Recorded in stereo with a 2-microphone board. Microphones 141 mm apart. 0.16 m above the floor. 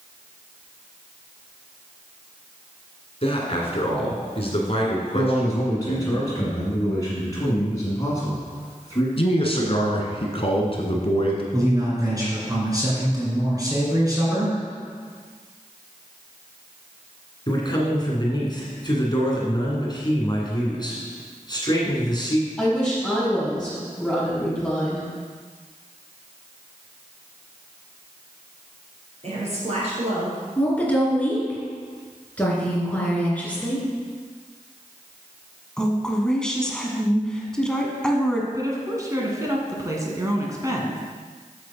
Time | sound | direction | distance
3.2 | a man speaking | 45° left (ahead or behind) | 2.0 m
5.1 | a man speaking | 25° left (ahead or behind) | 1.8 m
9.2 | a man speaking | 45° left (ahead or behind) | 1.4 m
11.5 | a man speaking | 25° right (ahead or behind) | 2.5 m
17.5 | a man speaking | 30° left (ahead or behind) | 2 m
22.6 | a woman speaking | centre (ahead or behind) | 4 m
29.2 | a woman speaking | 50° right (ahead or behind) | 3.5 m
30.6 | a woman speaking | 10° left (ahead or behind) | 2.5 m
35.8 | a woman speaking | 5° left (ahead or behind) | 1.1 m
38.5 | a woman speaking | 25° right (ahead or behind) | 1.5 m